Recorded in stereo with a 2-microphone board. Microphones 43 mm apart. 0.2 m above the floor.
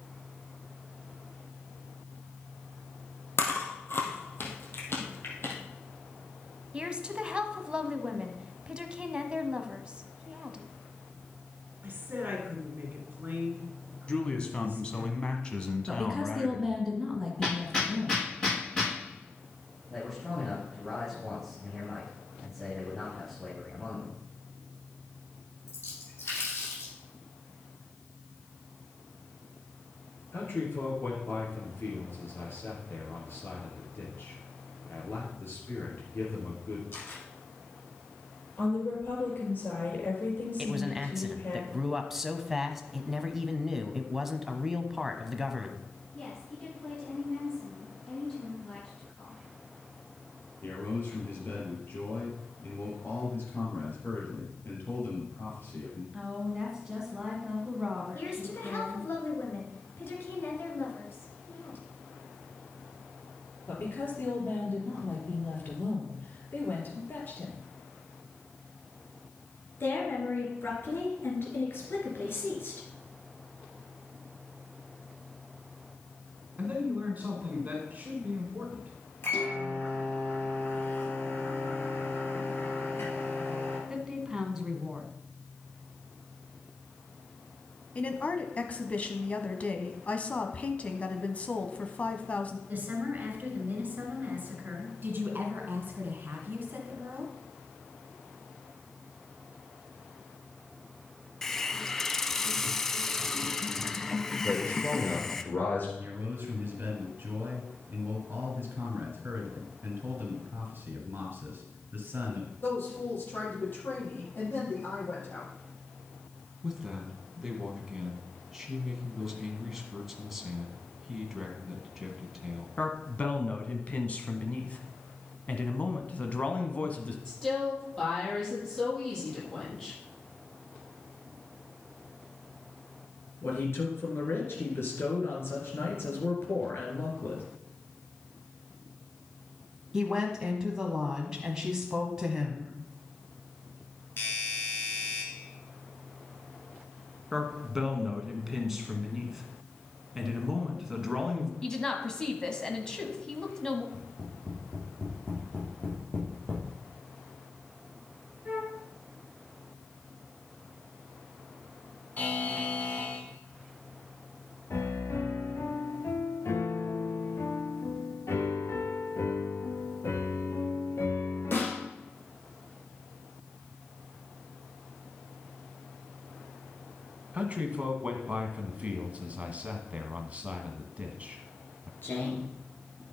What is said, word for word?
Here's to the health of lovely women, Peterkin and their lovers, he added. I said I couldn't make it plain. Julius found him selling matches in town, but because right? the old man did not like being left alone. They were strong enough to rise once in their might and say they would not have slavery among them. Country folk went by from the fields as I sat there on the side of the ditch. I lacked the spirit to give them a good... On the Republican side, everything seemed... It was an accident that grew up so fast it never even knew it wasn't a real part of the government. Yes, he could play to any medicine, any tune he liked to call. He arose from his bed with joy and woke all his comrades hurriedly and told them the prophecy of him. Oh, that's just like Uncle Robert. Here's to the health of lovely women, Peterkin and their lovers. But because the old man did not like being left alone, they went and fetched him. Their memory abruptly and inexplicably ceased. And then you learned something that should be important. Fifty pounds reward. In an art exhibition the other day, I saw a painting that had been sold for five thousand dollars. The summer after the Minnesota Massacre. Did you ever ask her to have you, said the girl? But it was strong enough to rise. He arose from his bed with joy and woke all his comrades hurriedly and told them the prophecy of Mopsus, the son of... Those fools tried to betray me, and then the eye went out. With that, they walked again, she making those angry spurts in the sand, he dragging that dejected tail. A sharp bell note impinged from beneath, and in a moment the drawling voice of the... Still, fire isn't so easy to quench. What he took from the rich he bestowed on such knights as were poor and luckless. He went into the lodge, and she spoke to him. Sharp bell note impinged from beneath, and in a moment the drawling... He did not perceive this, and in truth he looked no more... Country folk went by from the fields as I sat there on the side of the ditch. Jane,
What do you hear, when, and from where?
3.4 s chewing: 55° left (ahead or behind), 2.5 m
6.7 s a woman speaking: 25° right (ahead or behind), 1.0 m
11.8 s a woman speaking: 45° right (ahead or behind), 3 m
14.1 s a man speaking: 25° left (ahead or behind), 1.4 m
15.9 s a woman speaking: centre (ahead or behind), 3 m
17.4 s hammering: 15° left (ahead or behind), 5.5 m
19.9 s a man speaking: centre (ahead or behind), 6 m
25.7 s a splash: 60° left (ahead or behind), 5 m
30.3 s a man speaking: 55° left (ahead or behind), 4.5 m
36.9 s a camera shutter: 50° left (ahead or behind), 6.5 m
38.6 s a woman speaking: 50° left (ahead or behind), 4.5 m
40.6 s a man speaking: 5° right (ahead or behind), 1.0 m
46.1 s a woman speaking: 15° left (ahead or behind), 6 m
50.6 s a man speaking: 50° left (ahead or behind), 5 m
56.1 s a woman speaking: 15° right (ahead or behind), 1.5 m
58.1 s a woman speaking: 60° left (ahead or behind), 3 m
63.7 s a woman speaking: 50° left (ahead or behind), 4.5 m
69.8 s a woman speaking: 55° left (ahead or behind), 3 m
76.6 s a man speaking: 35° right (ahead or behind), 2 m
79.2 s a microwave: 55° left (ahead or behind), 3.5 m
83.9 s a woman speaking: 15° right (ahead or behind), 1.8 m
88.0 s a woman speaking: 30° left (ahead or behind), 1.2 m
92.7 s a woman speaking: 40° right (ahead or behind), 3 m
95.0 s a woman speaking: 50° right (ahead or behind), 2.5 m
101.4 s a hiss: 10° left (ahead or behind), 0.6 m
104.4 s a man speaking: 45° left (ahead or behind), 4 m
106.0 s a man speaking: 50° right (ahead or behind), 2.5 m
112.6 s a woman speaking: 45° left (ahead or behind), 6 m
116.6 s a man speaking: 5° right (ahead or behind), 2 m
122.8 s a man speaking: 35° left (ahead or behind), 1.4 m
127.2 s a woman speaking: 15° left (ahead or behind), 5.5 m
133.4 s a man speaking: 60° left (ahead or behind), 3 m
139.9 s a woman speaking: 15° right (ahead or behind), 1.4 m
144.2 s a doorbell: 50° left (ahead or behind), 3 m
147.3 s a man speaking: 10° right (ahead or behind), 2 m
151.6 s a woman speaking: 15° left (ahead or behind), 1.4 m
153.9 s tapping: 45° left (ahead or behind), 4.5 m
158.4 s a flute: 35° right (ahead or behind), 2 m
162.2 s a buzzer: 40° left (ahead or behind), 1.5 m
164.7 s a piano: 75° left (ahead or behind), 1.1 m
171.5 s a snare drum: 55° left (ahead or behind), 5 m
177.3 s a man speaking: 35° right (ahead or behind), 1.6 m
182.0 s a woman speaking: 50° left (ahead or behind), 3.5 m